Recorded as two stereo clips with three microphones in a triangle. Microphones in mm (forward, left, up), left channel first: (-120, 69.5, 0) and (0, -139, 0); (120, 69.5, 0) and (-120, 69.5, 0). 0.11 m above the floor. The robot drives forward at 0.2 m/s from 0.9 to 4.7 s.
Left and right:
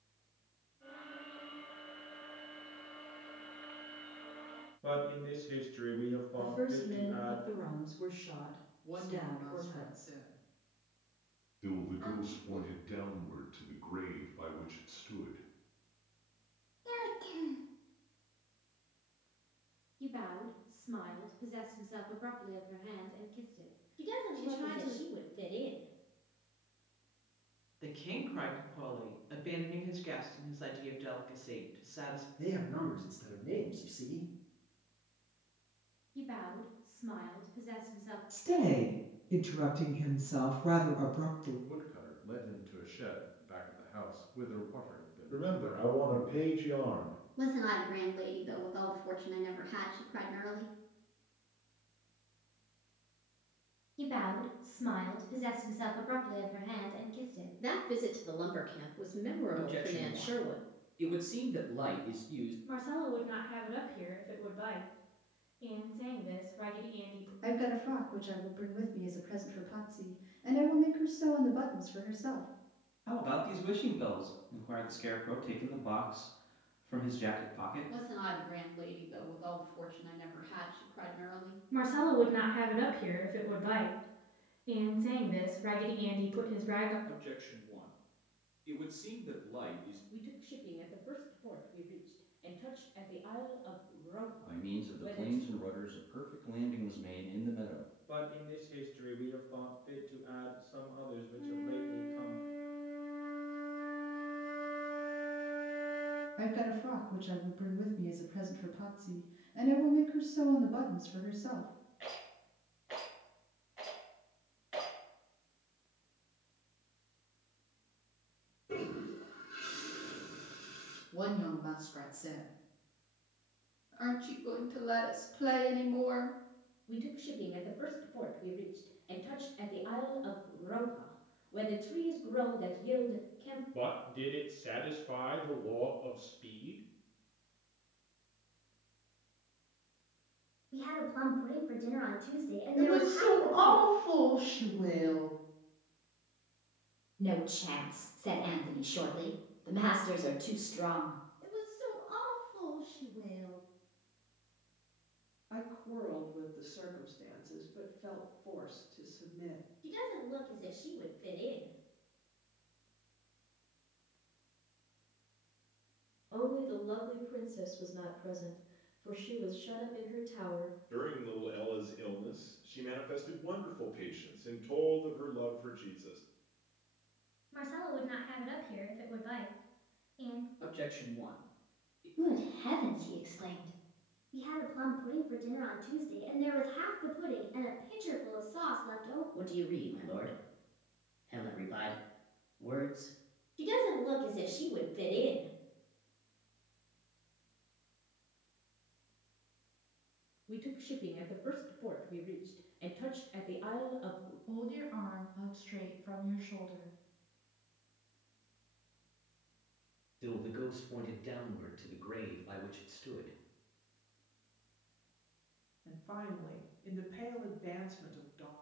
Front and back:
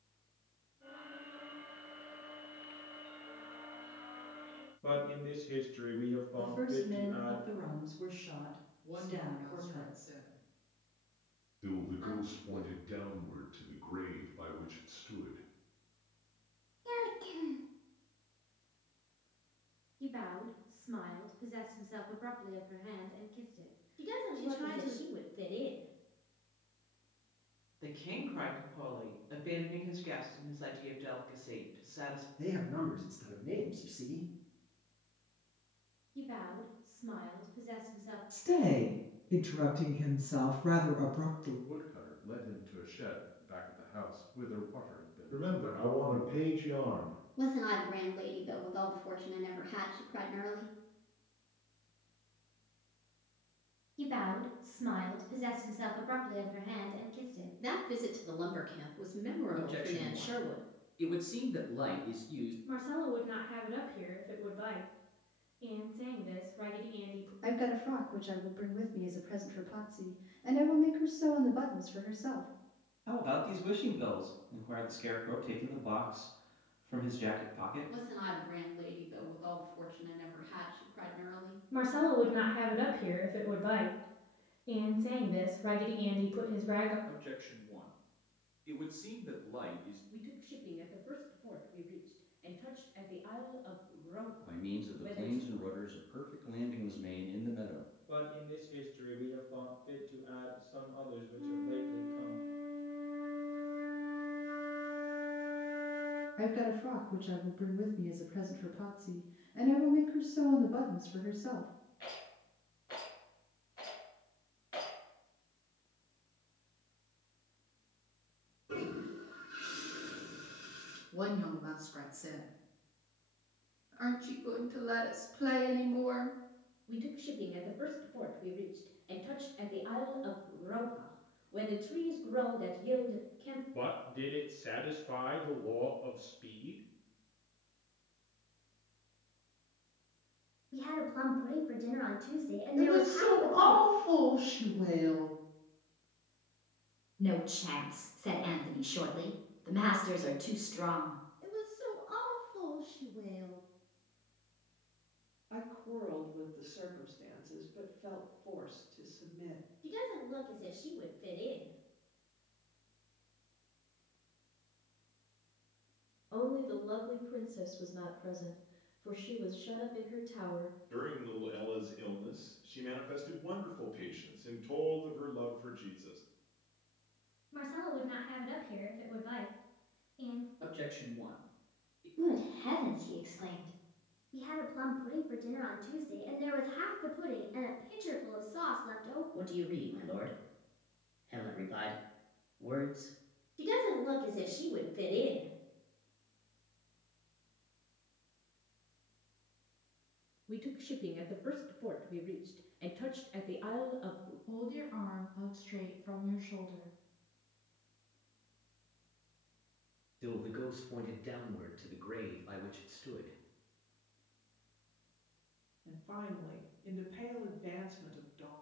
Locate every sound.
4.8 s a man speaking: 35° left, 1.2 m
6.4 s a woman speaking: 95° left, 1.6 m
8.8 s a woman speaking: 150° right, 1.8 m
11.6 s a man speaking: 110° left, 1.5 m
16.9 s a child speaking: 155° left, 0.7 m
20.0 s a woman speaking: 105° right, 1.2 m
24.0 s a woman speaking: 125° left, 1.1 m
27.8 s a woman speaking: 145° right, 1.3 m
32.4 s a man speaking: 85° left, 1.6 m
36.1 s a woman speaking: 140° right, 1.8 m
38.3 s a woman speaking: 75° right, 1.4 m
41.6 s a man speaking: 30° left, 1.3 m
45.3 s a man speaking: 165° left, 1.9 m
47.4 s a woman speaking: 65° right, 1.6 m
54.0 s a woman speaking: 155° left, 1.2 m
57.6 s a woman speaking: 155° right, 1.6 m
59.5 s a man speaking: 50° right, 1.2 m
62.6 s a woman speaking: 155° left, 1.2 m
67.4 s a woman speaking: 120° right, 1.3 m
73.1 s a man speaking: 130° left, 2.0 m
77.9 s a woman speaking: 175° right, 1.7 m
81.7 s a woman speaking: 60° right, 1.9 m
87.1 s a man speaking: 105° right, 1.4 m
90.1 s a woman speaking: 175° left, 1.7 m
94.5 s a man speaking: 90° left, 1.6 m
98.1 s a man speaking: 140° right, 1.8 m
101.4 s a flute: 155° right, 0.5 m
106.4 s a woman speaking: 70° right, 1.6 m
112.0 s a rattle: 20° left, 1.3 m
118.7 s a toilet flushing: 170° left, 1.4 m
121.1 s a woman speaking: 130° left, 1.1 m
126.9 s a woman speaking: 145° left, 1.5 m
133.7 s a man speaking: 70° right, 1.2 m
140.7 s a woman speaking: 55° left, 1.3 m
142.8 s a woman speaking: 60° left, 1.2 m
147.2 s a woman speaking: 95° left, 1.1 m
151.4 s a woman speaking: 85° right, 1.6 m
155.5 s a woman speaking: 130° right, 1.8 m
159.8 s a woman speaking: 65° left, 1.8 m
166.3 s a woman speaking: 60° right, 1.2 m
170.9 s a man speaking: 95° right, 1.7 m
177.5 s a woman speaking: 35° left, 1.1 m
180.6 s a man speaking: 145° left, 1.8 m
182.2 s a woman speaking: 125° right, 1.9 m
184.3 s a woman speaking: 35° right, 1.2 m
189.3 s a man speaking: 160° left, 1.8 m
193.6 s a woman speaking: 115° left, 1.5 m
200.5 s a woman speaking: 90° right, 1.7 m
204.5 s a woman speaking: 45° left, 1.1 m
210.2 s a man speaking: 105° left, 1.9 m
215.8 s a woman speaking: 175° right, 1.1 m